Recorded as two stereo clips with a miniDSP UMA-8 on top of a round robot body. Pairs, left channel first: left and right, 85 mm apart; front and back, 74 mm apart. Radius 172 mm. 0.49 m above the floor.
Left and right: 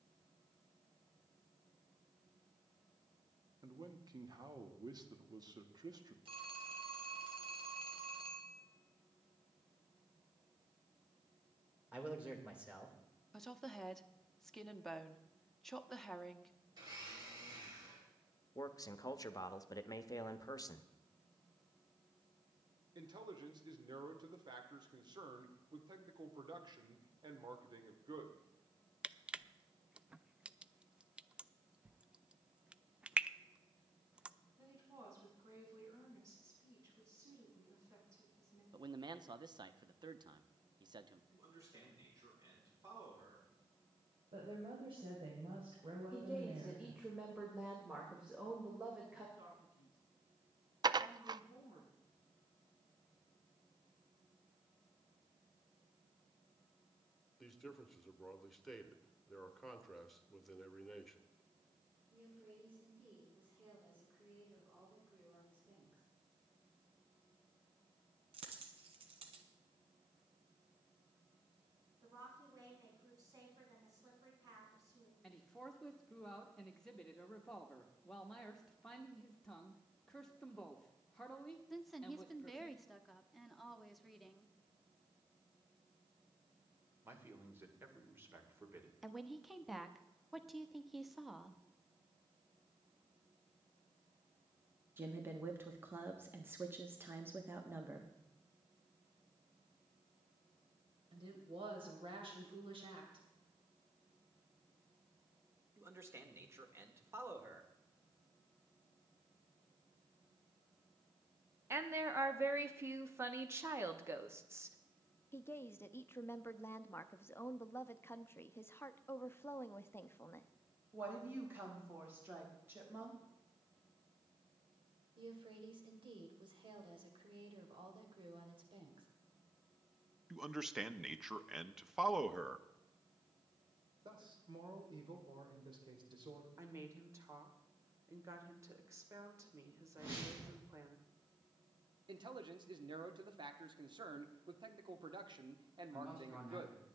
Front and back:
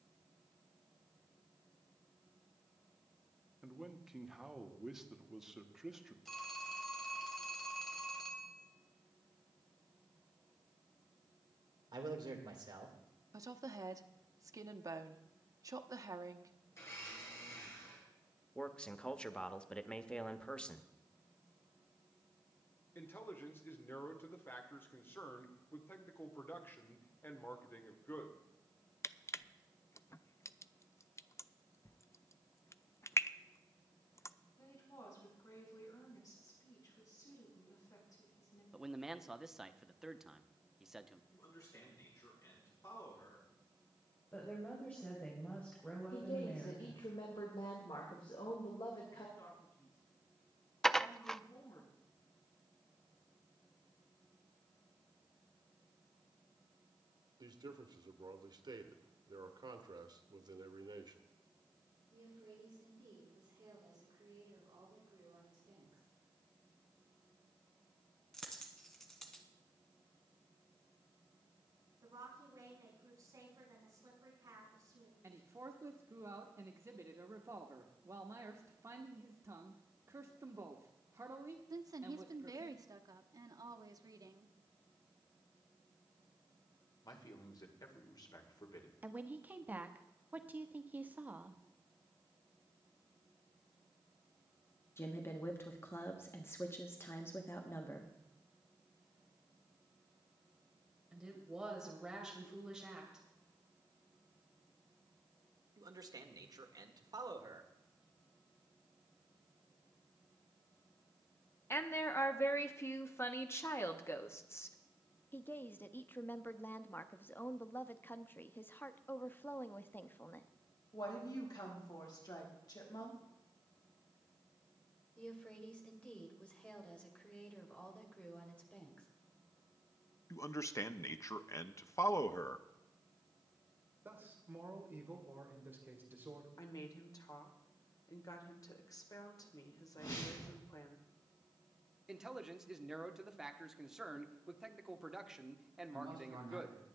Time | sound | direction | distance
3.6 | a man speaking | 95° right | 1.6 m
6.2 | a phone ringing | 85° right | 3 m
11.9 | a man speaking | 165° right | 3 m
13.3 | a woman speaking | 175° left | 1.1 m
16.7 | a blender | 50° right | 7 m
18.6 | a man speaking | 75° left | 1.1 m
22.9 | a man speaking | 60° right | 1.8 m
29.0 | crushing | 20° right | 0.6 m
34.6 | a woman speaking | 40° right | 7 m
38.7 | a man speaking | 95° right | 1.0 m
41.3 | a man speaking | 40° right | 7.5 m
44.3 | a woman speaking | 70° right | 3 m
46.1 | a woman speaking | 15° right | 2.5 m
49.4 | a man speaking | 40° right | 6 m
50.8 | dishes clattering | 85° right | 0.6 m
57.4 | a man speaking | 175° left | 1.7 m
62.1 | a woman speaking | 155° right | 6 m
68.3 | a dropped coin | 80° right | 1.3 m
72.0 | a woman speaking | 135° right | 7 m
75.2 | a man speaking | 170° left | 1.4 m
81.7 | a woman speaking | straight behind | 1.3 m
87.0 | a man speaking | 30° right | 2 m
89.0 | a woman speaking | 175° right | 1.3 m
95.0 | a woman speaking | 40° right | 1.6 m
101.1 | a woman speaking | 95° right | 3 m
105.8 | a man speaking | 150° right | 1.8 m
111.7 | a woman speaking | 40° right | 1.4 m
115.3 | a woman speaking | 45° left | 0.9 m
120.9 | a woman speaking | 25° right | 4 m
125.2 | a woman speaking | 75° right | 2.5 m
130.3 | a man speaking | 5° right | 0.9 m
134.1 | a man speaking | 115° right | 2.5 m
136.6 | a woman speaking | 35° right | 2 m
140.0 | a whoosh | 30° right | 6.5 m
142.1 | a man speaking | 95° right | 1.5 m
145.9 | a man speaking | 165° right | 8 m